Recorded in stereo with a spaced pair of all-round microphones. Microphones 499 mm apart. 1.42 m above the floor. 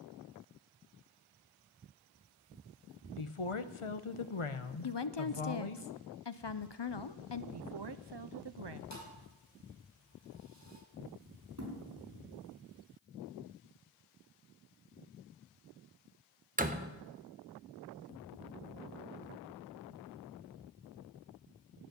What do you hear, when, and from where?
3.2 s a woman speaking: 80° left, 0.9 m
4.8 s a woman speaking: 55° left (ahead or behind), 0.7 m
7.5 s a woman speaking: 55° right (ahead or behind), 0.7 m
8.9 s a thud: 35° left (ahead or behind), 4.5 m
11.6 s a thud: 30° right (ahead or behind), 5.5 m
16.6 s a door slam: 15° right (ahead or behind), 0.9 m